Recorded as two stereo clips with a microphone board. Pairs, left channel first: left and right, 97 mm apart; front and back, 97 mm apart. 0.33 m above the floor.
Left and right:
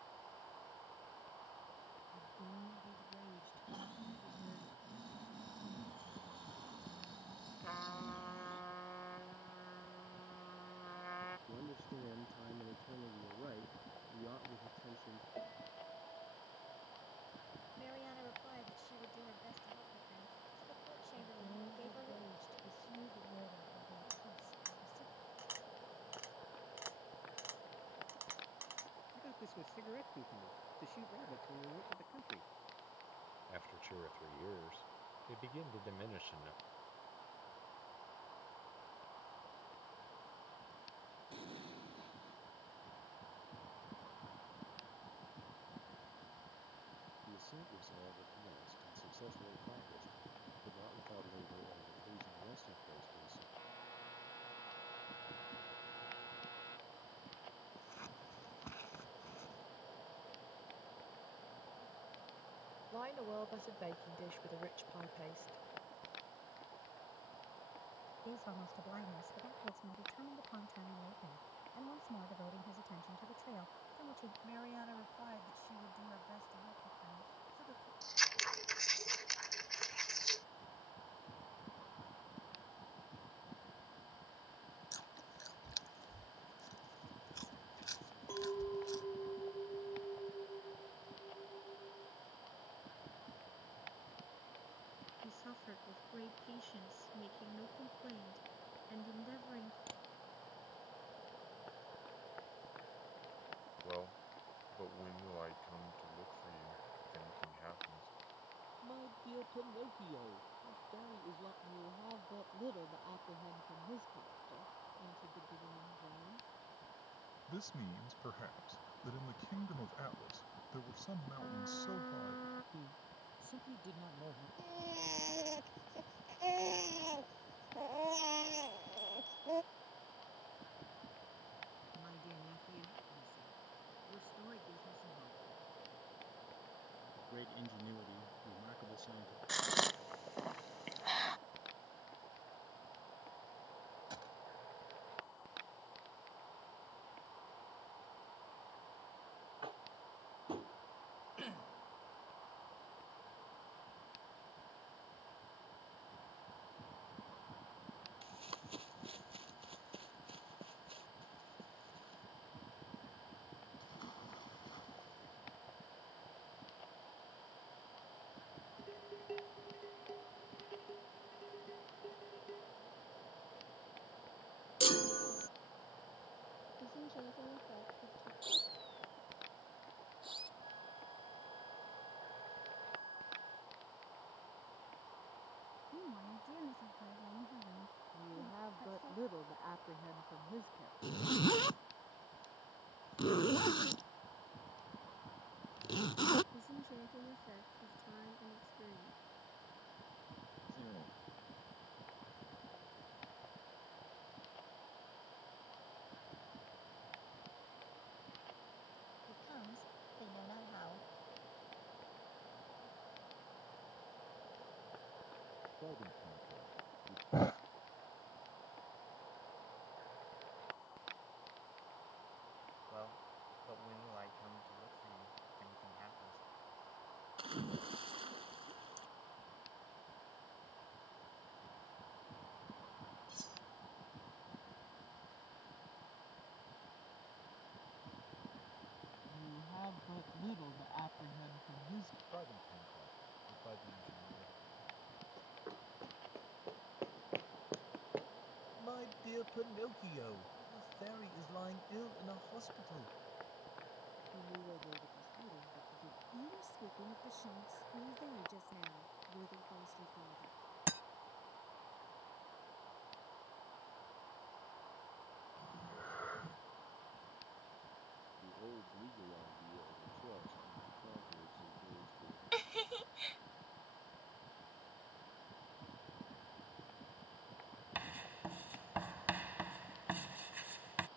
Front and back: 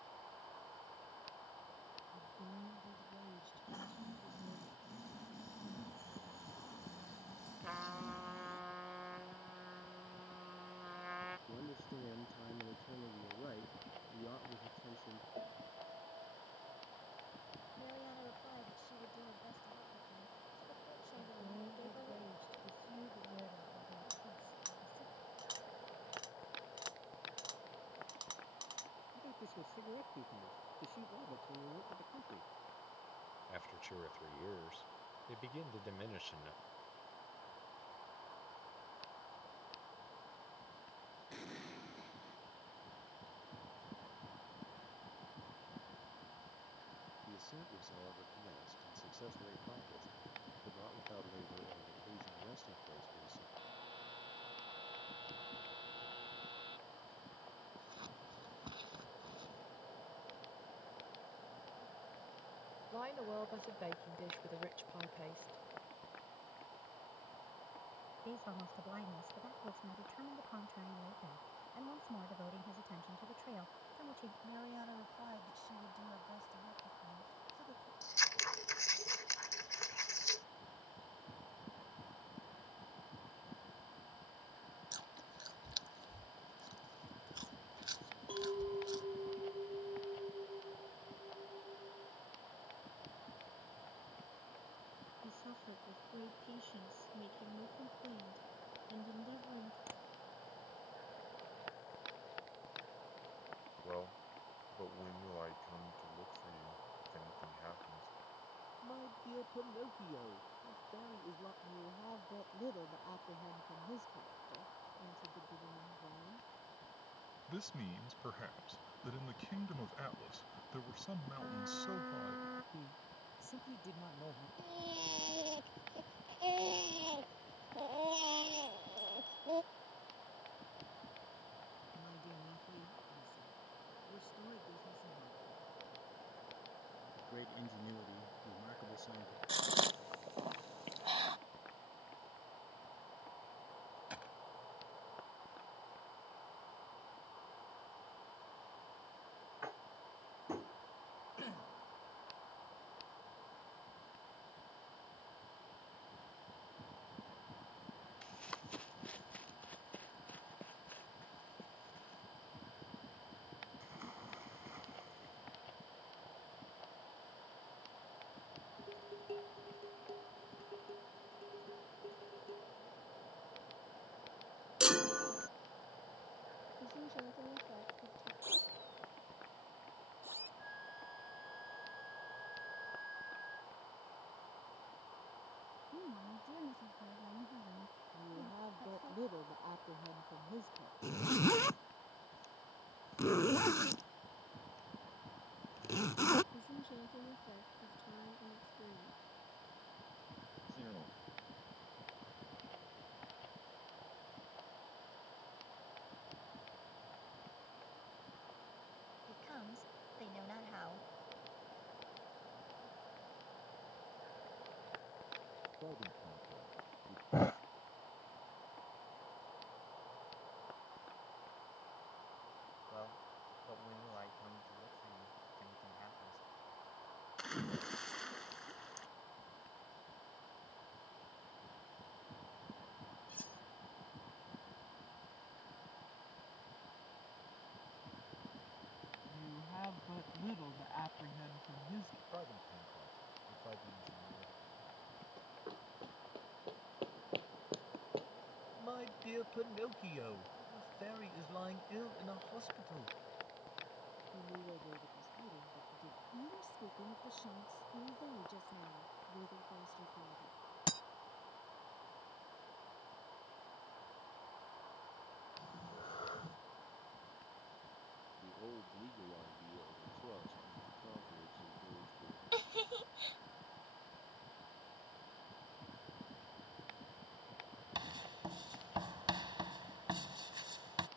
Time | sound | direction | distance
2.1 | a woman speaking | 155° left | ?
3.7 | snoring | 55° right | ?
7.6 | a trumpet | 110° left | ?
11.5 | a man speaking | 45° right | ?
15.3 | a piano | 160° left | ?
17.8 | a woman speaking | 5° right | ?
21.1 | a woman speaking | 115° left | ?
24.1 | cutlery clinking | 150° right | ?
29.1 | a man speaking | straight behind | ?
33.5 | a man speaking | 95° right | ?
41.3 | an explosion | 85° right | ?
47.3 | a man speaking | 100° right | ?
53.6 | a buzzer | 150° left | ?
57.8 | scissors | 150° left | ?
62.9 | a woman speaking | 130° right | ?
68.2 | a woman speaking | 125° left | ?
74.4 | a woman speaking | 150° right | ?
78.0 | scissors | 10° left | ?
84.9 | chewing | 140° left | ?
88.3 | a clink | 155° left | ?
95.2 | a woman speaking | 175° right | ?
99.9 | tapping | 110° right | ?
103.8 | a man speaking | 30° left | ?
108.8 | a man speaking | 65° right | ?
111.6 | a woman speaking | 50° right | ?
117.5 | a man speaking | 100° left | ?
121.4 | a trumpet | 125° left | ?
122.7 | a man speaking | 60° right | ?
124.6 | a baby crying | 145° right | ?
128.6 | a bell | 130° right | ?
131.9 | a man speaking | 20° right | ?
137.2 | a man speaking | 50° right | ?
139.5 | a gasp | straight behind | ?
144.1 | a gunshot | 105° right | ?
149.6 | tapping | 120° right | ?
151.4 | throat clearing | 15° right | ?
158.2 | running footsteps | 80° right | ?
163.8 | a splash | 120° left | ?
168.8 | dishes clattering | 170° right | ?
174.8 | a chime | 100° left | ?
176.8 | a woman speaking | 130° left | ?
178.4 | a siren | 115° right | ?
180.6 | a flute | 95° right | ?
185.9 | a woman speaking | 140° right | ?
188.1 | a woman speaking | 165° right | ?
191.0 | a zipper | 60° left | ?
196.5 | a woman speaking | 30° right | ?
200.7 | a man speaking | 90° left | ?
209.3 | a woman speaking | 100° left | ?
215.8 | a man speaking | 145° right | ?
217.3 | a thud | 50° left | ?
222.9 | a man speaking | 35° right | ?
227.4 | a splash | 85° right | ?
233.3 | cutlery clinking | 70° right | ?
239.3 | a woman speaking | 65° left | ?
242.3 | a man speaking | 145° left | ?
245.4 | running footsteps | 140° right | ?
248.8 | a man speaking | 110° left | ?
254.3 | a woman speaking | 125° right | ?
256.3 | a woman speaking | 40° right | ?
260.9 | breaking glass | 25° right | ?
265.6 | a cat meowing | 15° left | ?
268.4 | a man speaking | 85° right | ?
272.5 | a giggle | 175° right | ?
277.9 | writing | 155° right | ?